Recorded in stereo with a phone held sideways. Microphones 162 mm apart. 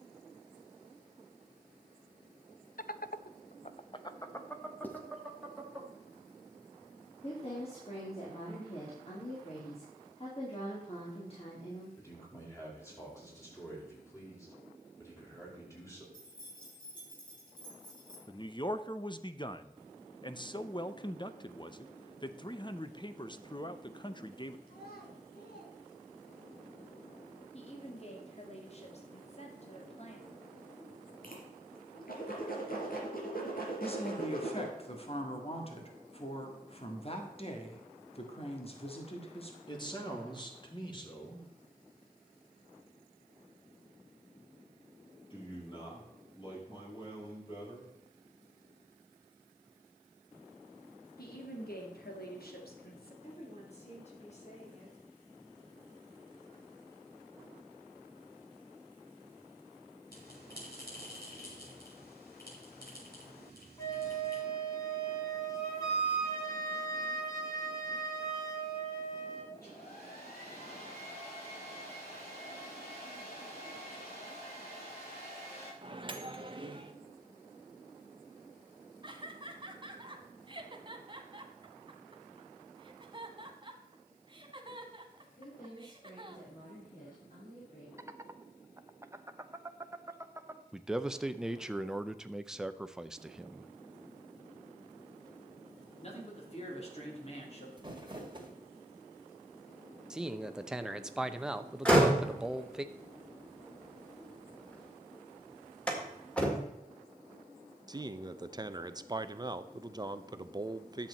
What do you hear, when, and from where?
2.8 s laughter: 65° left (ahead or behind), 0.8 m; by 5.8 s 5° right (ahead or behind), 2.0 m
4.8 s writing: 10° left (ahead or behind), 1.2 m
7.2 s a woman speaking: 40° left (ahead or behind), 2.5 m
12.0 s a man speaking: 20° left (ahead or behind), 5 m
16.1 s keys jangling: 30° left (ahead or behind), 5 m
18.3 s a man speaking: 30° left (ahead or behind), 0.7 m
24.7 s a child speaking: 80° left, 2.5 m
27.5 s a woman speaking: 45° left (ahead or behind), 1.8 m
31.2 s a whoosh: 65° left (ahead or behind), 3 m
33.8 s a woman speaking: 40° left (ahead or behind), 1.7 m
39.7 s a man speaking: 30° left (ahead or behind), 2.5 m
45.3 s a man speaking: 35° left (ahead or behind), 5.5 m
51.2 s a woman speaking: 80° left, 2 m
53.2 s a woman speaking: 45° left (ahead or behind), 3 m
60.1 s a bell: 85° left, 6 m
63.8 s a flute: 25° left (ahead or behind), 3.5 m
69.5 s a hair dryer: 75° left (ahead or behind), 6 m
75.8 s a microwave: 35° right (ahead or behind), 1.0 m
79.0 s laughter: 30° right (ahead or behind), 1.9 m
85.4 s a woman speaking: 65° left (ahead or behind), 4 m
88.0 s laughter: 20° right (ahead or behind), 0.9 m
90.7 s a man speaking: 5° right (ahead or behind), 0.5 m
96.0 s a man speaking: 45° left (ahead or behind), 3 m
97.8 s crumpling: 30° right (ahead or behind), 2 m
100.1 s a man speaking: 5° right (ahead or behind), 0.7 m
101.8 s a door slam: 5° left (ahead or behind), 2 m
107.9 s a man speaking: 25° right (ahead or behind), 0.6 m